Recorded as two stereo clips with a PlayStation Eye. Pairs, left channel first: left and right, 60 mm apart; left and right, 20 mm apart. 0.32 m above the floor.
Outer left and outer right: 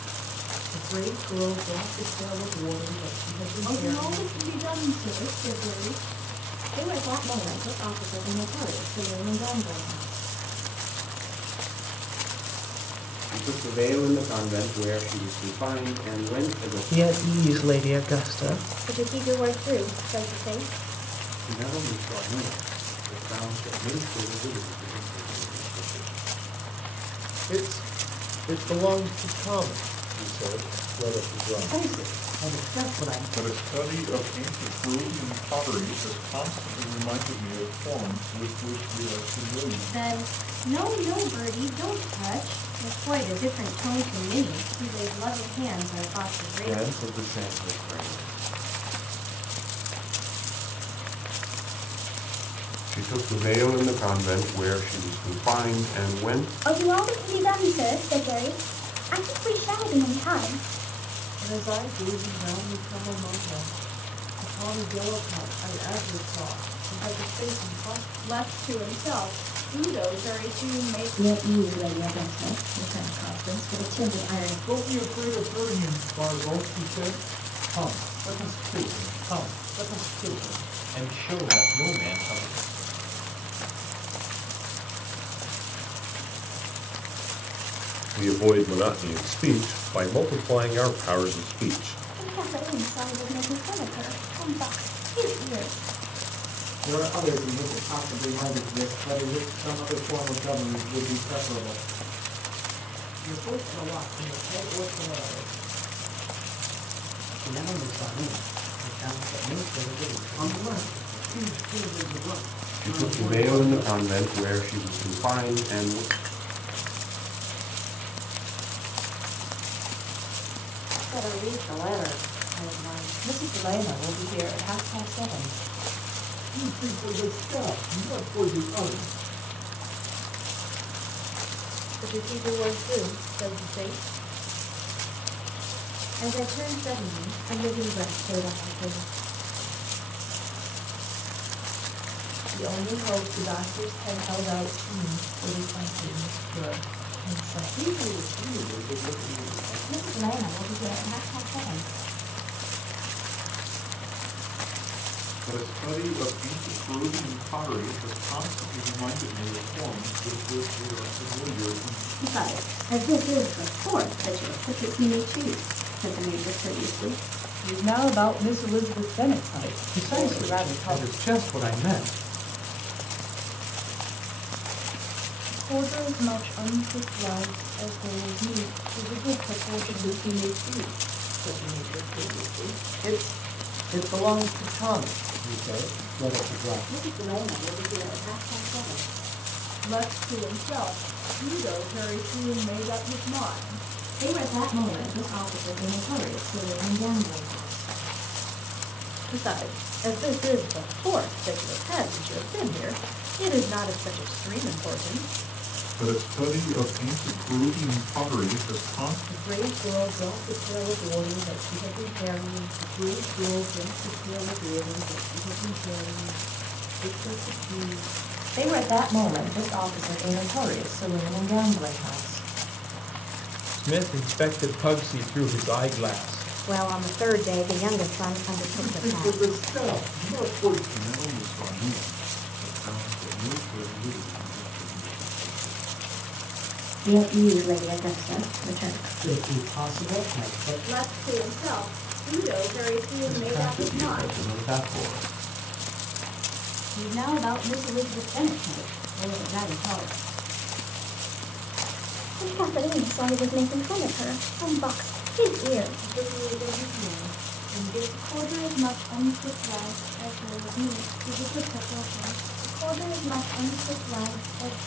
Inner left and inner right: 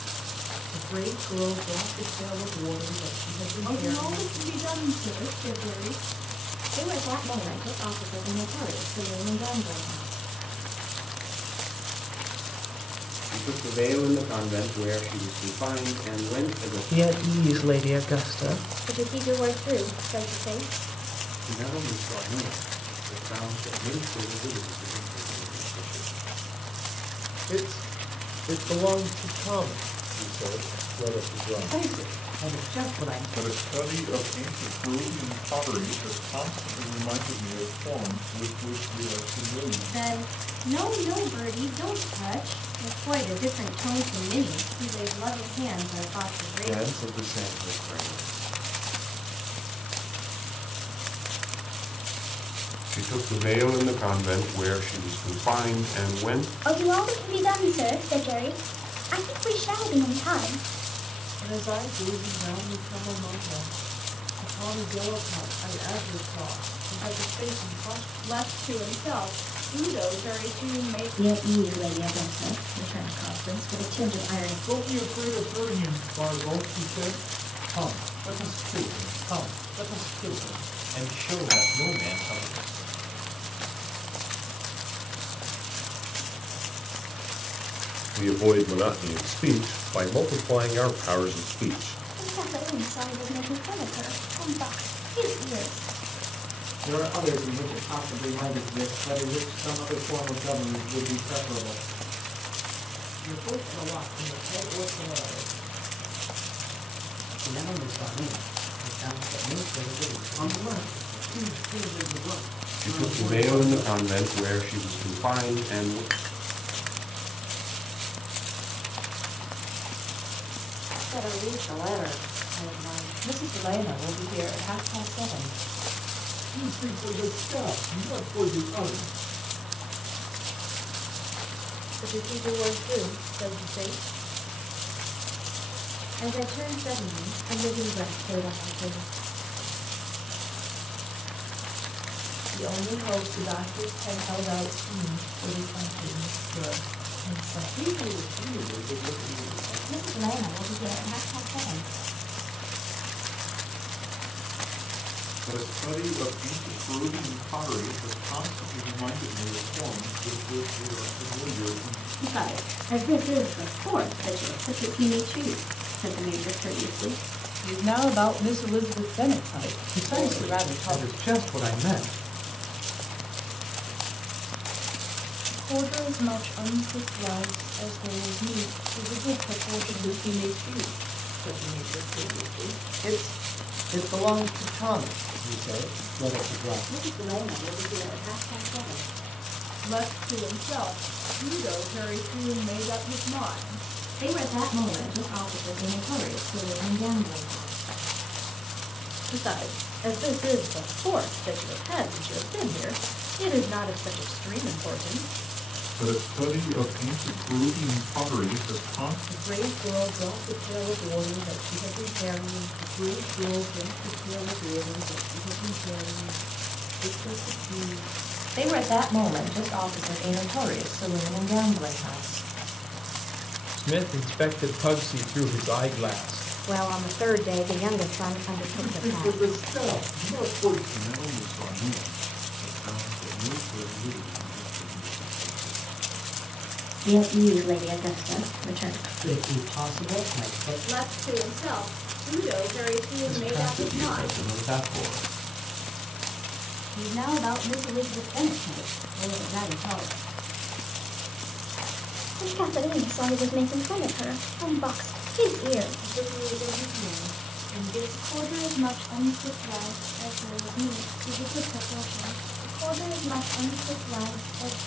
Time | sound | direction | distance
0.7 | a woman speaking | 45° left (ahead or behind) | 1.7 m
3.6 | a woman speaking | 45° right (ahead or behind) | 3.5 m
6.8 | a woman speaking | 55° right (ahead or behind) | 3.5 m
13.3 | a man speaking | 45° right (ahead or behind) | 5 m
16.9 | a woman speaking | 10° left (ahead or behind) | 0.9 m
18.9 | a woman speaking | 20° right (ahead or behind) | 1.1 m
21.5 | a man speaking | 45° right (ahead or behind) | 5 m
27.5 | a man speaking | 5° left (ahead or behind) | 1.0 m
31.6 | a man speaking | 55° right (ahead or behind) | 3.5 m
33.4 | a man speaking | 10° left (ahead or behind) | 1.8 m
39.9 | a woman speaking | 20° right (ahead or behind) | 2 m
46.5 | a man speaking | 35° right (ahead or behind) | 1.1 m
52.9 | a man speaking | 45° left (ahead or behind) | 1.5 m
56.6 | a woman speaking | 35° left (ahead or behind) | 1.5 m
61.4 | a woman speaking | 40° left (ahead or behind) | 2.5 m
68.2 | a woman speaking | 15° right (ahead or behind) | 1.5 m
71.2 | a woman speaking | 55° right (ahead or behind) | 3.5 m
74.7 | a man speaking | 40° right (ahead or behind) | 5 m
77.7 | a man speaking | 50° right (ahead or behind) | 1.6 m
79.3 | a man speaking | 25° right (ahead or behind) | 2.0 m
81.5 | a bell | 15° right (ahead or behind) | 0.5 m
88.2 | a man speaking | 10° right (ahead or behind) | 0.9 m
92.2 | a woman speaking | 25° right (ahead or behind) | 1.6 m
96.8 | a man speaking | 65° right (ahead or behind) | 3 m
103.2 | a woman speaking | 10° left (ahead or behind) | 3.5 m
107.5 | a man speaking | 20° right (ahead or behind) | 1.8 m
110.4 | a man speaking | 10° right (ahead or behind) | 3 m
112.8 | a man speaking | 45° right (ahead or behind) | 2 m
116.1 | dishes clattering | 30° right (ahead or behind) | 0.7 m
121.1 | a woman speaking | 25° left (ahead or behind) | 1.9 m
123.2 | a woman speaking | 10° right (ahead or behind) | 1.6 m
126.5 | a man speaking | 55° right (ahead or behind) | 4.5 m
132.0 | a woman speaking | 20° left (ahead or behind) | 1.2 m
136.2 | a woman speaking | 20° right (ahead or behind) | 4.5 m
142.5 | a woman speaking | 5° right (ahead or behind) | 2 m
147.8 | a woman speaking | 50° right (ahead or behind) | 5 m
149.9 | a woman speaking | 40° left (ahead or behind) | 1.9 m
155.5 | a man speaking | 20° left (ahead or behind) | 2.5 m
162.2 | a woman speaking | 10° right (ahead or behind) | 2.5 m
164.7 | a woman speaking | 65° right (ahead or behind) | 3 m
167.6 | a woman speaking | 45° left (ahead or behind) | 1.3 m
169.9 | a man speaking | 15° left (ahead or behind) | 1.6 m
175.5 | a woman speaking | 25° left (ahead or behind) | 1.3 m
179.8 | a woman speaking | 50° right (ahead or behind) | 4.5 m
183.0 | a man speaking | 35° right (ahead or behind) | 1.8 m
186.9 | a woman speaking | 45° right (ahead or behind) | 5 m
189.8 | a woman speaking | 65° right (ahead or behind) | 3.5 m
194.2 | a woman speaking | 60° right (ahead or behind) | 3.5 m
199.3 | a woman speaking | 20° right (ahead or behind) | 1.2 m
206.0 | a man speaking | 5° left (ahead or behind) | 3 m
209.3 | a woman speaking | 45° left (ahead or behind) | 1.8 m
212.8 | a woman speaking | 30° right (ahead or behind) | 3 m
218.6 | a woman speaking | 50° right (ahead or behind) | 2.0 m
223.8 | a man speaking | 20° left (ahead or behind) | 0.9 m
226.7 | a woman speaking | 20° left (ahead or behind) | 0.8 m
228.7 | a man speaking | 5° right (ahead or behind) | 4.5 m
230.9 | a man speaking | 5° left (ahead or behind) | 3 m
237.1 | a woman speaking | 55° right (ahead or behind) | 2.5 m
239.2 | a man speaking | 60° right (ahead or behind) | 2 m
240.8 | a woman speaking | 45° right (ahead or behind) | 5 m
243.3 | a man speaking | 30° right (ahead or behind) | 1.9 m
246.9 | a woman speaking | 5° right (ahead or behind) | 2 m
252.4 | a woman speaking | 35° left (ahead or behind) | 1.1 m
256.0 | a woman speaking | 40° right (ahead or behind) | 3 m
258.1 | a woman speaking | 35° right (ahead or behind) | 2.5 m
262.6 | a woman speaking | 35° left (ahead or behind) | 1.3 m